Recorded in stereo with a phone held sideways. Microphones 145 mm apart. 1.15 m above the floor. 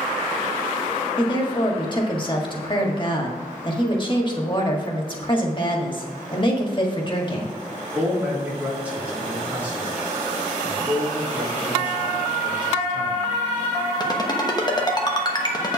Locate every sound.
1.2 s a woman speaking: 35° left (ahead or behind), 1.7 m
8.0 s a man speaking: 10° right (ahead or behind), 3.5 m
14.0 s a ringtone: 30° left (ahead or behind), 1.1 m